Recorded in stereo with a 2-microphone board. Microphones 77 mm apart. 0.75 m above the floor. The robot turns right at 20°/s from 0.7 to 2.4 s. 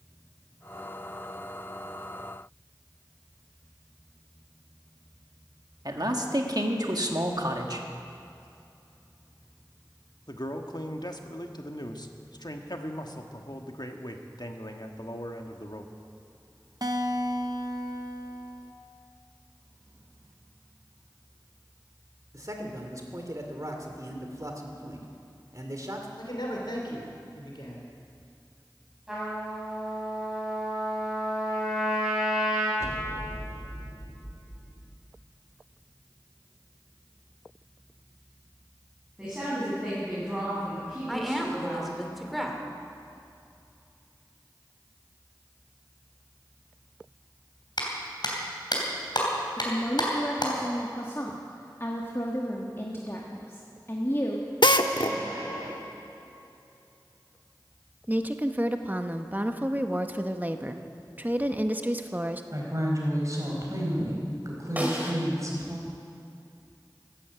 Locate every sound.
5.8 s a man speaking: 55° right (ahead or behind), 1.6 m
10.3 s a man speaking: 60° left (ahead or behind), 1.2 m
16.8 s a guitar: 55° right (ahead or behind), 0.8 m
22.3 s a man speaking: 45° right (ahead or behind), 2 m
26.2 s a man speaking: 70° left (ahead or behind), 3 m
29.1 s a trumpet: 10° right (ahead or behind), 6.5 m
32.8 s an explosion: 40° left (ahead or behind), 1.8 m
39.2 s a woman speaking: 10° right (ahead or behind), 5 m
41.1 s a woman speaking: centre (ahead or behind), 2 m
47.8 s a clap: 65° left (ahead or behind), 3 m
49.6 s a woman speaking: 35° left (ahead or behind), 1.3 m
54.6 s a drill: 75° left (ahead or behind), 0.9 m
58.1 s a woman speaking: 20° right (ahead or behind), 0.8 m
62.5 s a woman speaking: 45° right (ahead or behind), 4 m
64.8 s a snare drum: 20° right (ahead or behind), 2.5 m